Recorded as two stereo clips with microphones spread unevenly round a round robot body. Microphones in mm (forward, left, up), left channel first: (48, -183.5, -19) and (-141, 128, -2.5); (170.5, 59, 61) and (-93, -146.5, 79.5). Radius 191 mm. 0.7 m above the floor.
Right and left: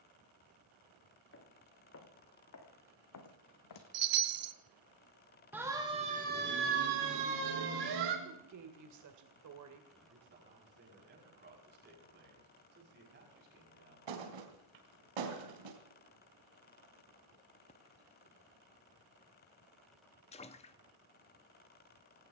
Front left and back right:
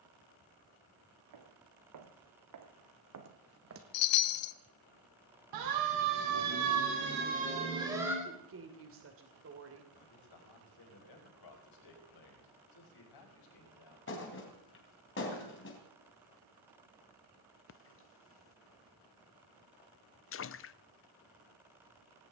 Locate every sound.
1.3 s footsteps: 115° right, 3 m; by 3.8 s 90° right, 2.5 m
3.9 s a chime: 60° left, 0.7 m
5.5 s a siren: 155° right, 3.5 m; by 8.2 s 130° left, 3.5 m
8.2 s a woman speaking: 165° left, 2.5 m
9.9 s a man speaking: 55° left, 5.5 m
14.1 s a thud: 95° left, 3 m
17.7 s a splash: 5° left, 0.6 m